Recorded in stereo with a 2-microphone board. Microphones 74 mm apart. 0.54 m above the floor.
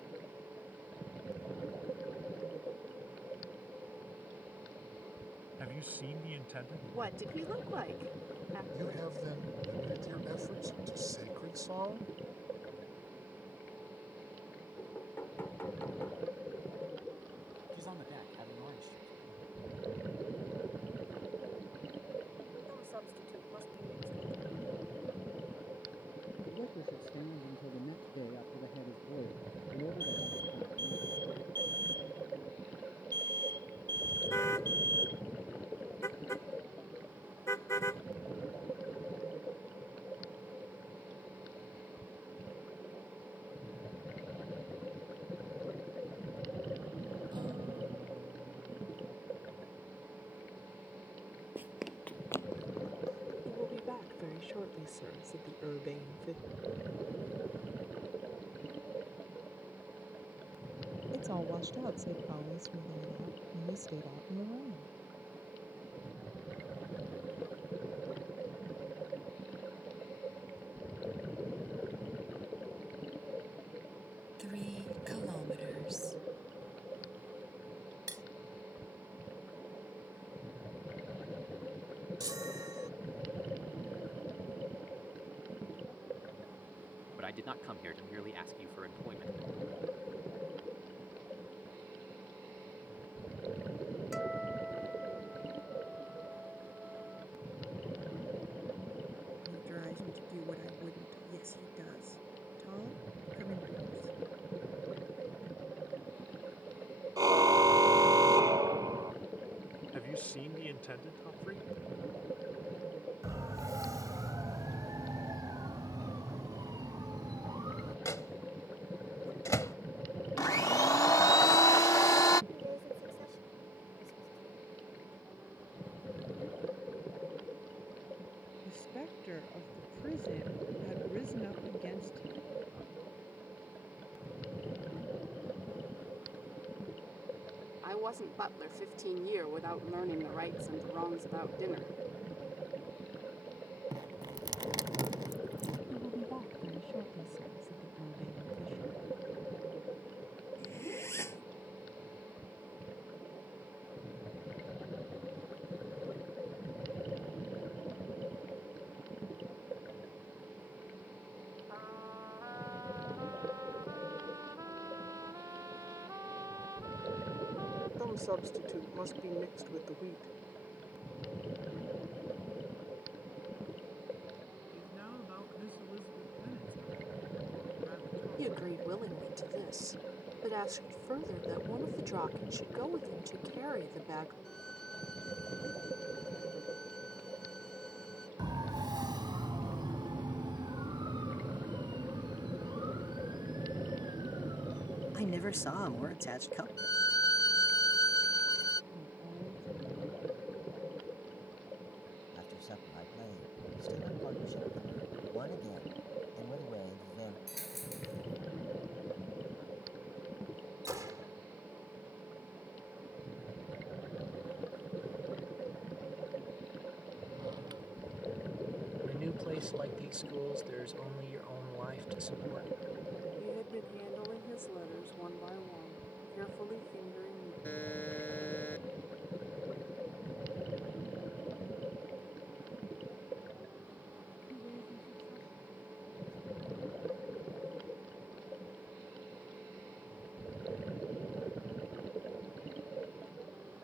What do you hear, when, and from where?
5.6 s a man speaking: 25° right (ahead or behind)
6.9 s a woman speaking: 35° right (ahead or behind)
8.7 s a man speaking: 55° right (ahead or behind)
14.8 s knocking: 30° left (ahead or behind)
17.7 s a man speaking: 70° right (ahead or behind)
22.7 s a woman speaking: 30° right (ahead or behind)
26.4 s a man speaking: 85° left
30.0 s an alarm: 65° right (ahead or behind)
34.3 s a car horn: 40° left (ahead or behind)
47.3 s a guitar: 90° right
51.5 s running footsteps: 30° right (ahead or behind); by 53.4 s 55° left (ahead or behind)
53.5 s a woman speaking: 5° right (ahead or behind)
61.1 s a woman speaking: 55° right (ahead or behind)
74.4 s a woman speaking: 5° right (ahead or behind)
78.1 s cutlery clinking: 50° right (ahead or behind)
82.2 s a chime: 60° right (ahead or behind)
87.2 s a man speaking: 20° right (ahead or behind)
94.1 s a guitar: 5° right (ahead or behind)
99.4 s a woman speaking: 35° right (ahead or behind)
107.2 s a car horn: 55° right (ahead or behind)
109.9 s a man speaking: 20° left (ahead or behind)
113.2 s a siren: 50° right (ahead or behind); by 118.0 s 60° right (ahead or behind)
118.0 s a microwave: 45° left (ahead or behind)
120.4 s a blender: 50° left (ahead or behind)
122.5 s a woman speaking: 65° right (ahead or behind)
128.7 s a woman speaking: 15° left (ahead or behind)
132.7 s a whoosh: 30° right (ahead or behind)
137.8 s a woman speaking: 45° right (ahead or behind)
143.9 s dripping: 65° right (ahead or behind)
145.9 s a woman speaking: 5° right (ahead or behind)
150.6 s a zipper: 35° left (ahead or behind)
161.7 s a trumpet: 45° right (ahead or behind)
168.0 s a woman speaking: 45° right (ahead or behind)
174.7 s a woman speaking: 20° right (ahead or behind)
178.4 s a woman speaking: 50° right (ahead or behind)
184.4 s a violin: 10° left (ahead or behind)
188.4 s a siren: 70° right (ahead or behind); by 196.1 s 85° right
195.1 s a man speaking: 35° left (ahead or behind)
196.8 s a violin: 60° left (ahead or behind)
198.9 s a woman speaking: 55° right (ahead or behind)
202.3 s a man speaking: 60° left (ahead or behind)
207.5 s a dropped coin: centre (ahead or behind)
210.8 s a gunshot: 50° right (ahead or behind)
217.2 s a drawer: 65° right (ahead or behind)
219.0 s a man speaking: 15° right (ahead or behind)
223.4 s a woman speaking: 30° left (ahead or behind)
227.6 s a buzzer: 25° left (ahead or behind)
234.5 s a woman speaking: 15° left (ahead or behind)